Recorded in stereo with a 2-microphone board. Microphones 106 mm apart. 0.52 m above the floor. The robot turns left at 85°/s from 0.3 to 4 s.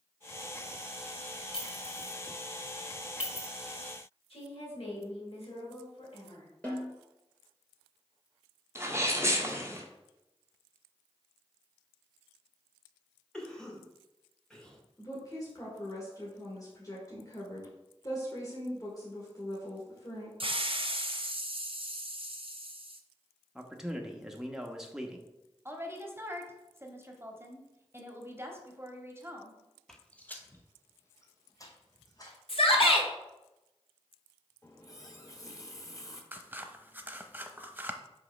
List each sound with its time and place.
1.5 s a clink: 45° left (ahead or behind), 1.3 m; by 3.5 s 30° right (ahead or behind), 1.3 m
4.3 s a woman speaking: 65° left (ahead or behind), 2.5 m
6.6 s a snare drum: 10° left (ahead or behind), 2.5 m
8.8 s a sneeze: 25° right (ahead or behind), 1.3 m
13.3 s a cough: 5° left (ahead or behind), 1.8 m
15.0 s a woman speaking: 35° left (ahead or behind), 1.5 m
20.4 s a hiss: 55° right (ahead or behind), 0.6 m
23.6 s a man speaking: 5° right (ahead or behind), 0.7 m
25.6 s a woman speaking: 20° right (ahead or behind), 1.0 m
29.9 s footsteps: 5° left (ahead or behind), 0.6 m; by 32.4 s 35° left (ahead or behind), 1.6 m
32.5 s a shout: 60° left (ahead or behind), 1.5 m
34.6 s a running tap: 30° left (ahead or behind), 0.9 m
36.3 s scissors: 15° right (ahead or behind), 0.5 m